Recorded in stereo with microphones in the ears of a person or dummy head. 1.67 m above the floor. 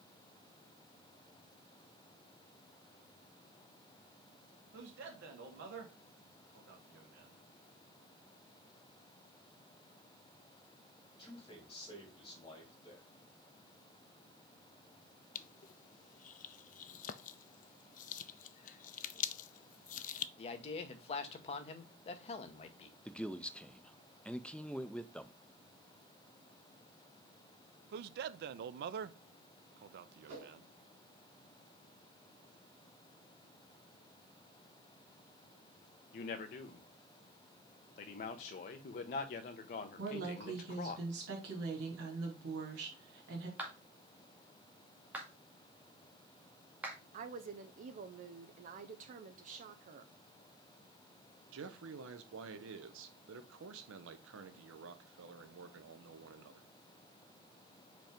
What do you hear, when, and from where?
4.7 s a man speaking: 65° right (ahead or behind), 2 m
11.2 s a man speaking: 20° left (ahead or behind), 3.5 m
15.3 s crushing: 45° left (ahead or behind), 0.5 m
20.4 s a man speaking: 40° left (ahead or behind), 0.8 m
23.1 s a man speaking: 10° left (ahead or behind), 0.5 m
27.9 s a man speaking: 55° right (ahead or behind), 0.6 m
30.3 s a whoosh: 50° right (ahead or behind), 3.5 m
36.1 s a man speaking: 45° left (ahead or behind), 0.8 m
40.0 s a woman speaking: 65° right (ahead or behind), 3 m
43.6 s a clap: 10° right (ahead or behind), 1.8 m
47.1 s a woman speaking: 45° right (ahead or behind), 0.9 m
51.5 s a man speaking: 80° right, 0.9 m